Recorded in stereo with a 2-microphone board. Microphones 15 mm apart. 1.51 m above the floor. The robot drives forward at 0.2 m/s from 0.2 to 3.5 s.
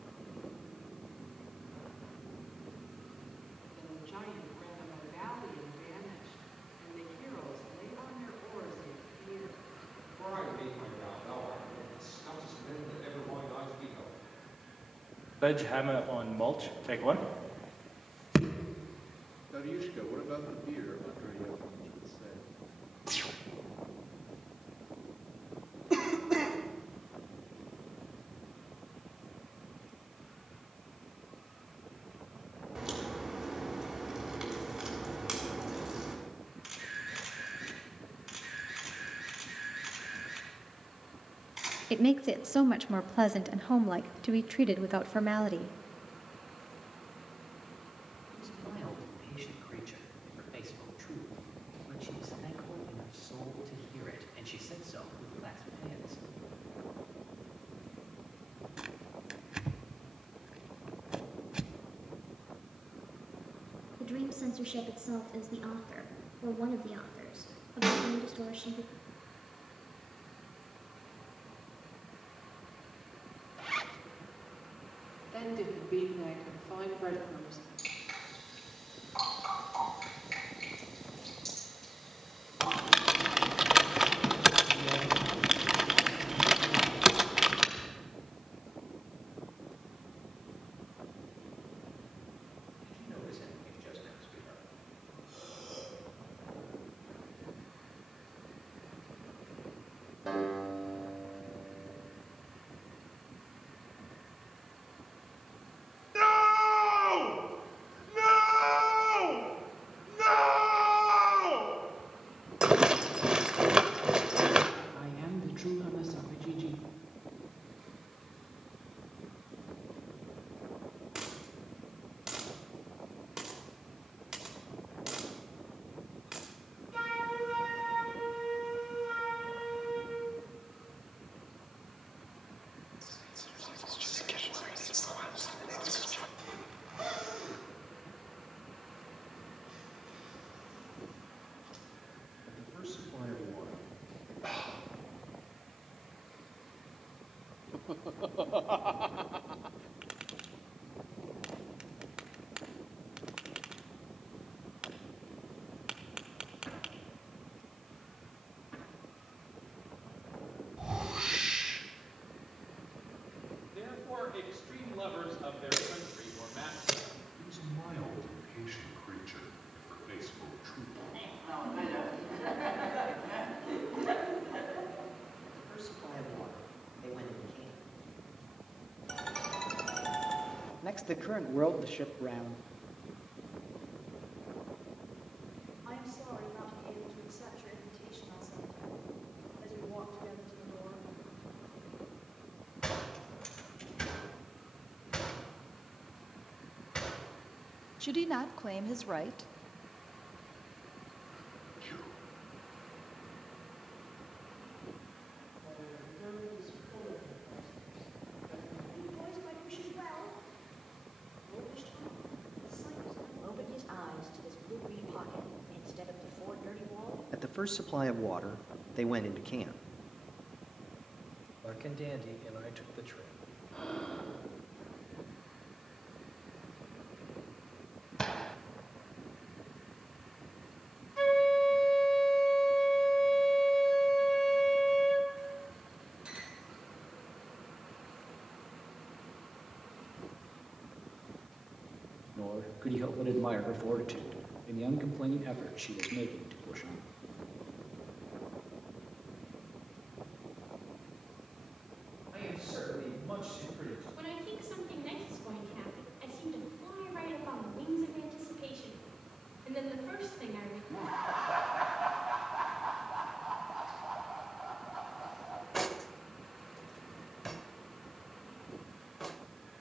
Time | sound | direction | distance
3.8 | a woman speaking | 45° left (ahead or behind) | 6 m
10.2 | a man speaking | 15° left (ahead or behind) | 9 m
15.4 | hammering | 5° left (ahead or behind) | 1.2 m
19.5 | a man speaking | 15° left (ahead or behind) | 2.5 m
23.1 | a gunshot | 5° left (ahead or behind) | 1.9 m
25.9 | a cough | 30° right (ahead or behind) | 2.5 m
32.8 | a crack | 35° right (ahead or behind) | 3.5 m
36.6 | a camera shutter | 15° right (ahead or behind) | 3 m
41.9 | a woman speaking | 35° right (ahead or behind) | 0.5 m
48.3 | a man speaking | 5° right (ahead or behind) | 4 m
58.8 | tearing paper | 45° right (ahead or behind) | 0.5 m
64.0 | a woman speaking | 85° right | 1.9 m
67.8 | a snare drum | 10° right (ahead or behind) | 1.4 m
73.6 | a zipper | 30° left (ahead or behind) | 0.6 m
75.3 | a woman speaking | 55° left (ahead or behind) | 4 m
77.8 | dripping | 25° left (ahead or behind) | 7 m
82.6 | typing on a keyboard | 20° right (ahead or behind) | 0.7 m
87.8 | a thud | 65° left (ahead or behind) | 4 m
92.8 | a man speaking | 5° right (ahead or behind) | 7.5 m
95.3 | breathing | 5° right (ahead or behind) | 8.5 m
100.3 | a guitar | 10° right (ahead or behind) | 6 m
106.2 | a scream | 30° right (ahead or behind) | 1.0 m
112.6 | a rattle | 70° right (ahead or behind) | 0.7 m
114.9 | a woman speaking | 40° right (ahead or behind) | 1.6 m
121.2 | a dropped coin | 30° right (ahead or behind) | 2.5 m
126.9 | a flute | 25° right (ahead or behind) | 8 m
133.0 | whispering | 65° left (ahead or behind) | 1.1 m
136.4 | a zipper | 50° right (ahead or behind) | 2.5 m
142.5 | a man speaking | centre (ahead or behind) | 2.5 m
144.4 | breathing | 15° left (ahead or behind) | 6 m
147.7 | laughter | 35° right (ahead or behind) | 0.6 m
150.0 | tapping | 70° right (ahead or behind) | 0.9 m
156.7 | a drawer | 30° left (ahead or behind) | 4.5 m
160.8 | a whoosh | 45° right (ahead or behind) | 2 m
163.7 | a man speaking | 25° right (ahead or behind) | 4.5 m
165.7 | a camera shutter | 25° right (ahead or behind) | 1.2 m
167.4 | a man speaking | 5° right (ahead or behind) | 4.5 m
170.9 | laughter | 75° right (ahead or behind) | 3 m
175.4 | a man speaking | 20° left (ahead or behind) | 9.5 m
179.1 | a ringtone | 65° left (ahead or behind) | 1.6 m
180.8 | a man speaking | 60° left (ahead or behind) | 0.9 m
185.8 | a woman speaking | 10° right (ahead or behind) | 5 m
192.8 | a door slam | 70° left (ahead or behind) | 4 m
198.0 | a woman speaking | 35° left (ahead or behind) | 0.5 m
201.8 | whispering | 75° left (ahead or behind) | 0.6 m
205.6 | a woman speaking | 40° right (ahead or behind) | 9 m
208.9 | a woman speaking | 50° left (ahead or behind) | 4.5 m
213.4 | a woman speaking | 45° right (ahead or behind) | 3 m
217.3 | a man speaking | 40° left (ahead or behind) | 0.6 m
221.6 | a man speaking | centre (ahead or behind) | 1.6 m
223.7 | breathing | 85° left | 3 m
228.2 | a gunshot | 50° left (ahead or behind) | 0.9 m
231.2 | a flute | 40° left (ahead or behind) | 1.7 m
236.2 | a clink | 80° right | 4 m
242.3 | a man speaking | 5° right (ahead or behind) | 1.8 m
246.0 | a finger snap | 30° left (ahead or behind) | 2 m
252.3 | a man speaking | 55° right (ahead or behind) | 4.5 m
254.2 | a woman speaking | 50° right (ahead or behind) | 7 m
260.9 | laughter | 35° right (ahead or behind) | 1.2 m
265.7 | cutlery clinking | 25° left (ahead or behind) | 0.6 m